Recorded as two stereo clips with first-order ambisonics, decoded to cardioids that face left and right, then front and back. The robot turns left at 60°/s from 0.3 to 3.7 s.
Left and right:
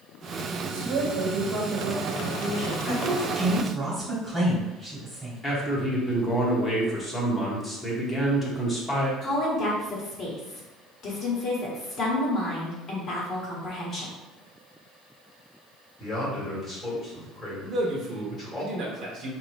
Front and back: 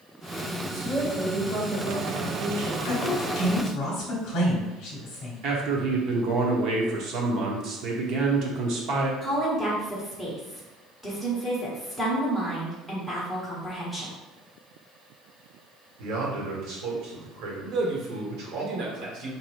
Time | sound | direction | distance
0.7 | a woman speaking | 60° right | 1.7 m
2.9 | a woman speaking | 35° left | 1.4 m
5.4 | a man speaking | 170° left | 0.9 m
9.2 | a woman speaking | 95° left | 1.1 m
16.0 | a man speaking | 170° left | 1.9 m
17.6 | a man speaking | 140° right | 1.1 m